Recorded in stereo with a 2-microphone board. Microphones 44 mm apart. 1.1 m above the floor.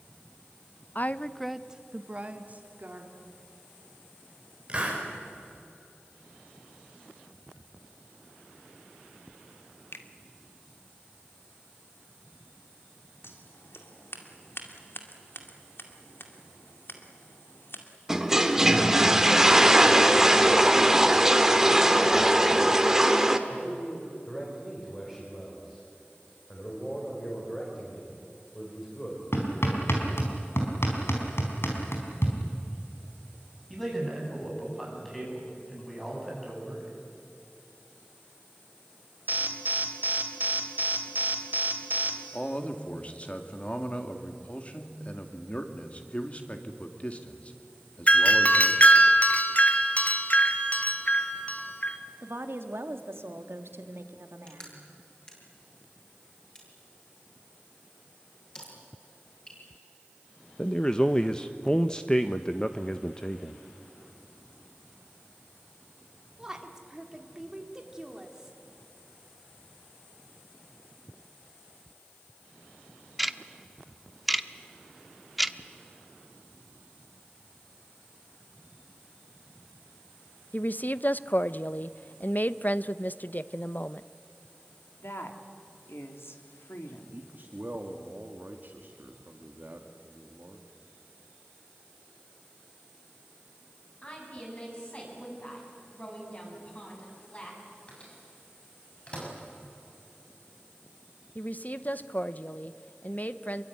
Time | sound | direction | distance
0.9 | a woman speaking | 50° left (ahead or behind) | 0.8 m
4.7 | a hiss | 30° right (ahead or behind) | 5.5 m
9.9 | a finger snap | 75° left (ahead or behind) | 1.6 m
13.2 | scissors | 65° left (ahead or behind) | 2 m
18.1 | a toilet flushing | 10° right (ahead or behind) | 1.5 m
23.5 | a man speaking | 25° left (ahead or behind) | 5.5 m
29.3 | hammering | 85° left | 4.5 m
33.7 | a man speaking | centre (ahead or behind) | 9 m
39.3 | an alarm | 50° right (ahead or behind) | 3.5 m
42.3 | a man speaking | 35° left (ahead or behind) | 2.5 m
48.1 | a doorbell | 35° left (ahead or behind) | 1.5 m
52.2 | a woman speaking | 80° right | 1.9 m
54.5 | crushing | 25° left (ahead or behind) | 7.5 m
60.6 | a man speaking | 25° left (ahead or behind) | 0.7 m
66.4 | a woman speaking | 15° right (ahead or behind) | 3 m
73.2 | ticking | 5° right (ahead or behind) | 0.7 m
80.5 | a woman speaking | 45° left (ahead or behind) | 0.6 m
85.0 | a woman speaking | 75° left (ahead or behind) | 2.5 m
87.1 | a man speaking | 55° right (ahead or behind) | 1.8 m
94.0 | a woman speaking | 40° left (ahead or behind) | 8 m
97.9 | a microwave | 25° left (ahead or behind) | 7 m
101.3 | a woman speaking | 45° left (ahead or behind) | 0.9 m